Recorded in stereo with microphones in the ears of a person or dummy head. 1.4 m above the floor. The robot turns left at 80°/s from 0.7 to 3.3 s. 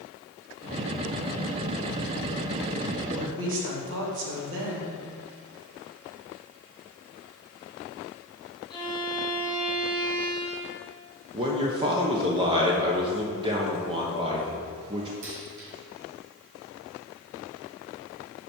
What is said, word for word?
Or at least I thought so then. When your father was alive, I was looked down upon by him, which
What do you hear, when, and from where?
3.1 s a woman speaking: 55° right (ahead or behind), 2.5 m; by 5.0 s 70° right (ahead or behind), 2.5 m
8.7 s a violin: 25° left (ahead or behind), 1.5 m
11.3 s a man speaking: 25° right (ahead or behind), 1.0 m
15.2 s a dropped coin: 70° right (ahead or behind), 2.5 m